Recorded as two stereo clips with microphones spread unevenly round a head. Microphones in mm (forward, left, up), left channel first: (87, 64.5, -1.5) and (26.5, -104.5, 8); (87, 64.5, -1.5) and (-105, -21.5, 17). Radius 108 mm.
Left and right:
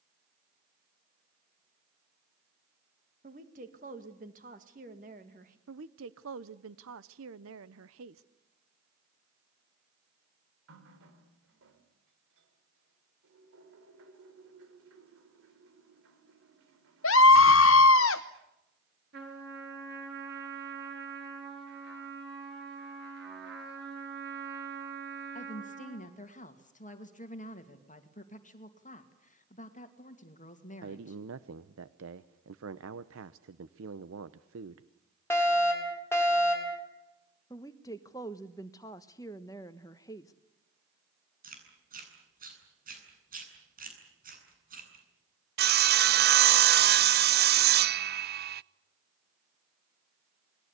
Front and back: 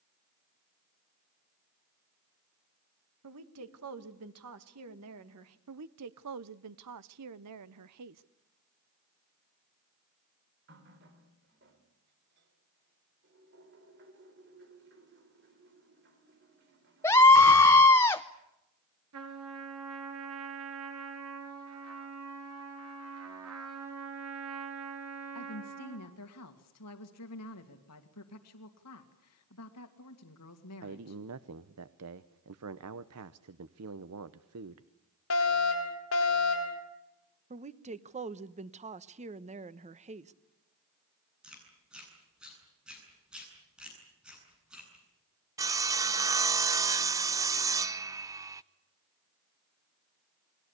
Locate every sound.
3.2 s a woman speaking: 165° right, 2 m
5.7 s a woman speaking: 140° right, 0.9 m
10.7 s a running tap: 115° right, 3.5 m
17.0 s a scream: 105° left, 0.8 m
19.1 s a trumpet: 150° right, 4 m
25.4 s a woman speaking: 25° left, 2.5 m
30.8 s a man speaking: 135° right, 0.9 m
35.3 s a fire alarm: 5° right, 8 m
37.5 s a woman speaking: 145° left, 1.1 m
41.4 s chewing: 70° right, 8 m
45.6 s sawing: 80° right, 0.6 m